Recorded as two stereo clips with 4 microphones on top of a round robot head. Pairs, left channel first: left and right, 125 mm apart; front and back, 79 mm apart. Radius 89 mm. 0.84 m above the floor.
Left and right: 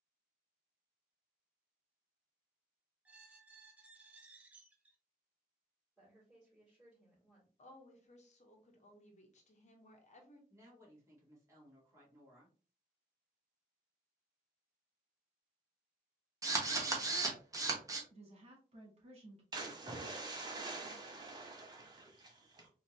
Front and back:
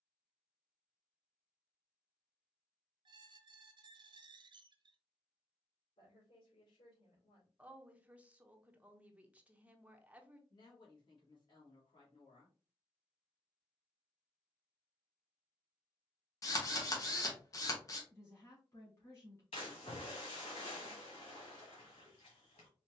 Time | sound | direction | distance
3.0 | a squeak | 170° right | 0.5 m
6.0 | a woman speaking | 5° right | 2.5 m
7.6 | a woman speaking | 110° left | 1.1 m
10.5 | a woman speaking | 25° right | 2 m
16.4 | a drill | 30° right | 1.3 m
18.1 | a woman speaking | 55° right | 2 m
19.5 | a splash | 35° right | 1.3 m